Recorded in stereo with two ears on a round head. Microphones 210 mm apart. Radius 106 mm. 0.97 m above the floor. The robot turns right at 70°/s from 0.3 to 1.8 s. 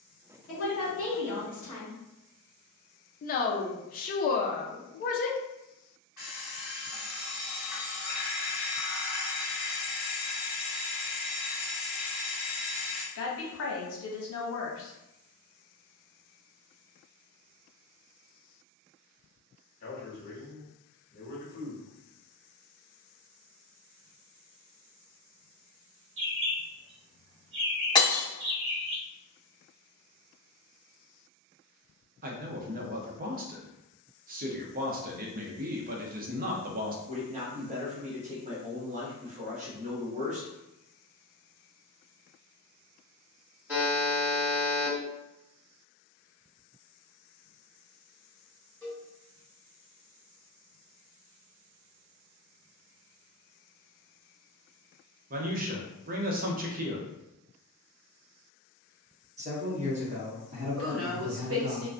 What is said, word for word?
And what about Davy all this time? No, sure. Was it? God be praised, it is no worse. Counter's waiting. And with the food. I know of no other Boston. City of Boston it may be, but it is not the Boston. Would it not be better for me to take my own life before I should know the worst? Vanyusha, bring us some chikhir. Several years ago, I had a partner Una who was had a dog.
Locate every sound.
0.5 s a woman speaking: 65° left, 1.3 m; by 2.0 s 155° left, 1.3 m
3.2 s a woman speaking: 40° left (ahead or behind), 0.5 m
6.2 s an alarm clock: centre (ahead or behind), 1.8 m
13.2 s a woman speaking: 60° left (ahead or behind), 0.7 m
19.8 s a man speaking: 45° left (ahead or behind), 1.4 m
26.2 s a bird: 60° right (ahead or behind), 1.0 m
27.9 s breaking glass: 20° left (ahead or behind), 1.5 m
32.2 s a man speaking: 40° right (ahead or behind), 0.5 m
37.1 s a man speaking: 30° right (ahead or behind), 0.8 m
43.7 s a buzzer: 10° right (ahead or behind), 1.6 m
48.8 s a cowbell: 5° left (ahead or behind), 1.6 m
55.3 s a man speaking: 40° right (ahead or behind), 0.5 m
59.4 s a man speaking: 30° right (ahead or behind), 0.9 m
60.8 s a woman speaking: 65° right (ahead or behind), 0.7 m